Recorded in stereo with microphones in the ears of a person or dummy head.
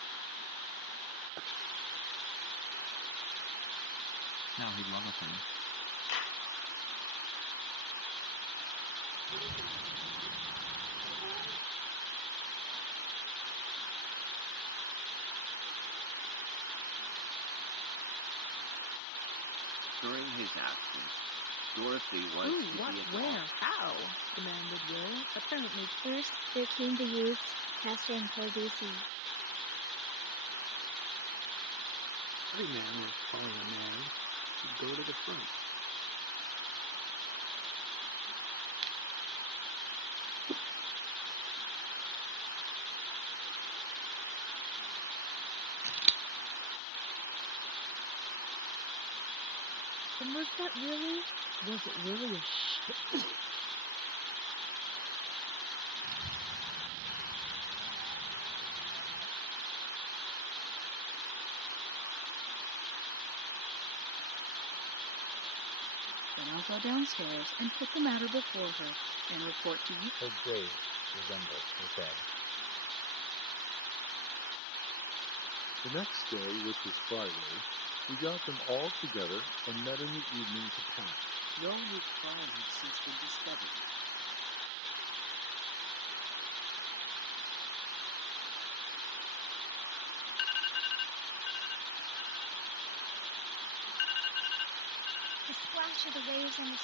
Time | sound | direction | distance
4.6 | a man speaking | 65° left (ahead or behind) | ?
6.1 | a clap | 75° left (ahead or behind) | ?
9.3 | a child speaking | 35° right (ahead or behind) | ?
20.0 | a man speaking | 80° right | ?
22.4 | a woman speaking | 70° left (ahead or behind) | ?
26.0 | a woman speaking | 40° right (ahead or behind) | ?
32.5 | a man speaking | 80° right | ?
38.8 | a finger snap | 30° right (ahead or behind) | ?
40.5 | a whoosh | 25° right (ahead or behind) | ?
45.8 | scissors | 10° right (ahead or behind) | ?
50.2 | a woman speaking | centre (ahead or behind) | ?
52.9 | a sneeze | 20° right (ahead or behind) | ?
56.0 | a child speaking | 45° right (ahead or behind) | ?
66.4 | a woman speaking | 60° right (ahead or behind) | ?
70.2 | a man speaking | 25° left (ahead or behind) | ?
75.8 | a man speaking | 20° left (ahead or behind) | ?
81.6 | a man speaking | 70° right (ahead or behind) | ?
90.4 | an alarm | 80° left | ?
95.5 | a woman speaking | 55° right (ahead or behind) | ?